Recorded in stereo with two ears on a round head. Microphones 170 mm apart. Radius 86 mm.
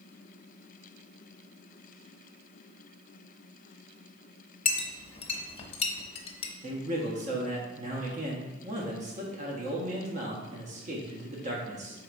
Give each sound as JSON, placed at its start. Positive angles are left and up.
{"t": 4.7, "sound": "a clink", "side_deg": 30, "distance_m": 0.9}
{"t": 6.6, "sound": "a man speaking", "side_deg": -40, "distance_m": 1.3}